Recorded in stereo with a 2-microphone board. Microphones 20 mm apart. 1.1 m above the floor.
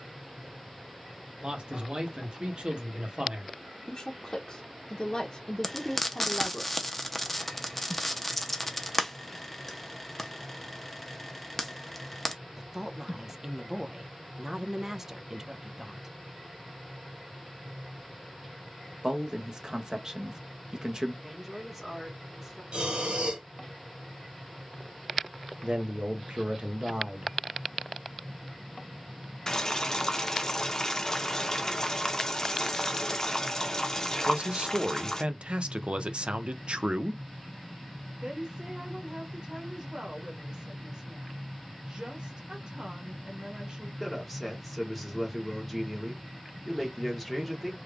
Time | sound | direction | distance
1.4 | a man speaking | 55° right (ahead or behind) | 1.3 m
3.9 | a woman speaking | 35° left (ahead or behind) | 0.7 m
5.6 | frying | 10° left (ahead or behind) | 0.7 m
12.6 | a woman speaking | 20° right (ahead or behind) | 0.5 m
19.0 | a man speaking | 30° right (ahead or behind) | 0.8 m
21.2 | a woman speaking | 15° right (ahead or behind) | 2.0 m
22.7 | breathing | 80° right | 2 m
25.6 | a man speaking | 55° right (ahead or behind) | 0.9 m
29.5 | boiling | 30° left (ahead or behind) | 0.7 m
34.3 | a man speaking | 65° right (ahead or behind) | 0.6 m
38.2 | a woman speaking | 40° right (ahead or behind) | 1.2 m
44.0 | a man speaking | 5° left (ahead or behind) | 1.5 m